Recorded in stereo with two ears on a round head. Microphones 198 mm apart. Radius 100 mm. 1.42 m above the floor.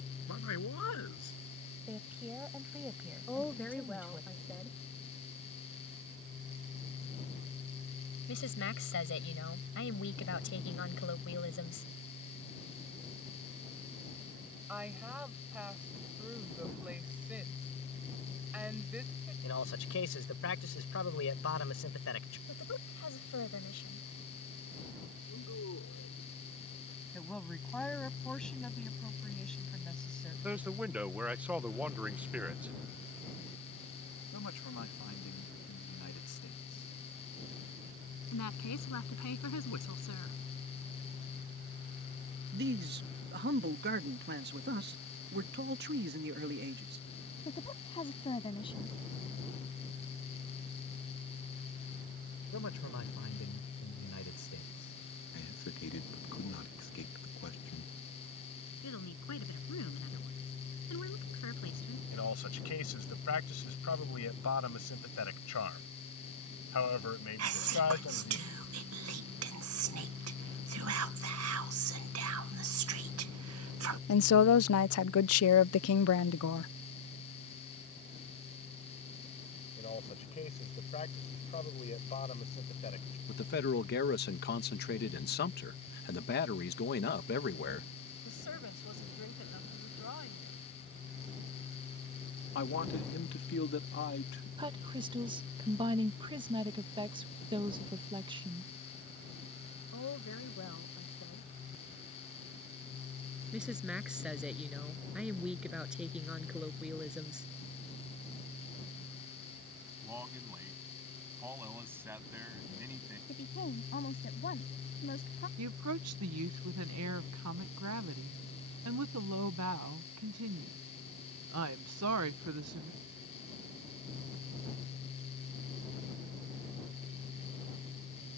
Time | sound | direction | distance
0.3 | a man speaking | 85° left | ?
1.9 | a woman speaking | 5° right (ahead or behind) | ?
3.3 | a woman speaking | 5° left (ahead or behind) | ?
8.3 | a woman speaking | 55° left (ahead or behind) | ?
14.7 | a woman speaking | 5° right (ahead or behind) | ?
19.4 | a man speaking | 60° left (ahead or behind) | ?
22.5 | a woman speaking | 80° left | ?
25.3 | a woman speaking | 70° left (ahead or behind) | ?
27.1 | a woman speaking | 5° left (ahead or behind) | ?
30.4 | a man speaking | 5° right (ahead or behind) | ?
34.3 | a man speaking | 80° left | ?
38.3 | a woman speaking | 80° left | ?
42.5 | a man speaking | 50° right (ahead or behind) | ?
47.5 | a woman speaking | 25° left (ahead or behind) | ?
52.5 | a man speaking | 70° left (ahead or behind) | ?
55.3 | a man speaking | 60° left (ahead or behind) | ?
58.8 | a woman speaking | 90° left | ?
62.1 | a man speaking | 85° left | ?
67.4 | whispering | 70° right (ahead or behind) | ?
74.1 | a woman speaking | 75° left (ahead or behind) | ?
79.8 | a man speaking | 30° left (ahead or behind) | ?
83.3 | a man speaking | 50° left (ahead or behind) | ?
88.2 | a woman speaking | 80° left | ?
92.5 | a man speaking | 55° left (ahead or behind) | ?
94.6 | a woman speaking | 20° right (ahead or behind) | ?
99.9 | a woman speaking | 70° left (ahead or behind) | ?
103.5 | a woman speaking | 5° right (ahead or behind) | ?
110.0 | a man speaking | 10° right (ahead or behind) | ?
113.3 | a woman speaking | 40° left (ahead or behind) | ?
115.6 | a woman speaking | 80° right | ?